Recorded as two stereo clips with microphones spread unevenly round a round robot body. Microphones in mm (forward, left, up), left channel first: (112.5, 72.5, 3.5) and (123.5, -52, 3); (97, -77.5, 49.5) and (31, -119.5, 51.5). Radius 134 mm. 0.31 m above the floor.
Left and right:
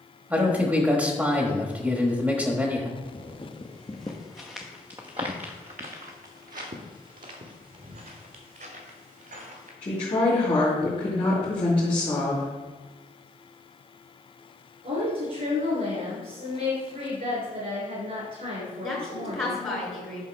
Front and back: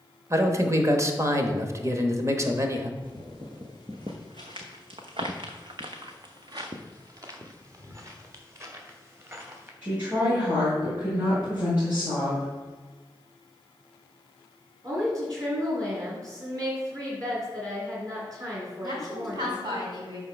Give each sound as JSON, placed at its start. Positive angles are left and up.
{"t": 0.3, "sound": "a man speaking", "azimuth_deg": -155, "distance_m": 1.0}
{"t": 3.0, "sound": "footsteps", "azimuth_deg": 145, "distance_m": 1.6}
{"t": 9.8, "sound": "a woman speaking", "azimuth_deg": 140, "distance_m": 2.5}
{"t": 14.8, "sound": "a woman speaking", "azimuth_deg": -105, "distance_m": 3.5}
{"t": 18.8, "sound": "a woman speaking", "azimuth_deg": 170, "distance_m": 2.5}